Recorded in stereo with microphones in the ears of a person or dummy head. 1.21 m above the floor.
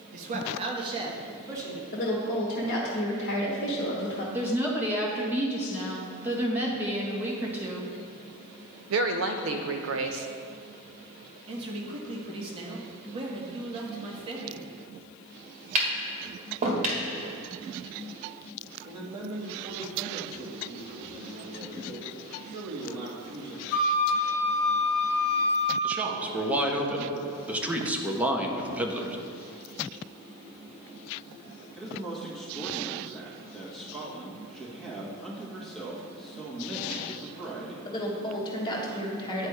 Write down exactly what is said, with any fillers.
They swept out of the shed, pushing me. The little bull turned out to be a retired official of the club. There's nobody after me just now, though there might be in a week or two. Very likely, Great Grace. Answer me quickly, pretty snail. Where have you left my fairy? The shops were wide open. The streets were lined with peddlers. It is the most extraordinary fact that Scotland should have unto herself so many different varieties. The little bull turned out to be retired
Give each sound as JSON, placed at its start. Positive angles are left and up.
{"t": 0.1, "sound": "a man speaking", "side_deg": -45, "distance_m": 1.0}
{"t": 1.9, "sound": "a woman speaking", "side_deg": 50, "distance_m": 1.1}
{"t": 4.3, "sound": "a woman speaking", "side_deg": -10, "distance_m": 1.6}
{"t": 8.9, "sound": "a woman speaking", "side_deg": -75, "distance_m": 0.6}
{"t": 11.5, "sound": "a man speaking", "side_deg": -30, "distance_m": 1.5}
{"t": 15.8, "sound": "tapping", "side_deg": -40, "distance_m": 1.8}
{"t": 18.8, "sound": "a man speaking", "side_deg": -30, "distance_m": 2.5}
{"t": 23.7, "sound": "a flute", "side_deg": 15, "distance_m": 1.8}
{"t": 25.8, "sound": "a man speaking", "side_deg": -10, "distance_m": 0.8}
{"t": 31.7, "sound": "a man speaking", "side_deg": 0, "distance_m": 1.9}
{"t": 37.9, "sound": "a woman speaking", "side_deg": 25, "distance_m": 1.5}